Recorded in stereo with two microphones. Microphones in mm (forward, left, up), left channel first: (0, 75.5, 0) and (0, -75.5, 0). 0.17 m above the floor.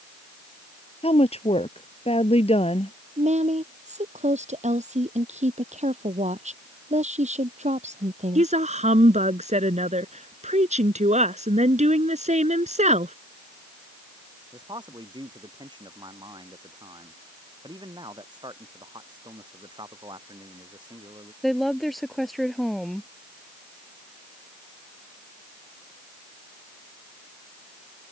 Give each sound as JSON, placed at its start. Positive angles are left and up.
{"t": 1.0, "sound": "a woman speaking", "side_deg": 40}
{"t": 3.2, "sound": "a woman speaking", "side_deg": -50}
{"t": 8.3, "sound": "a woman speaking", "side_deg": -50}
{"t": 14.5, "sound": "a man speaking", "side_deg": -30}
{"t": 21.4, "sound": "a woman speaking", "side_deg": 0}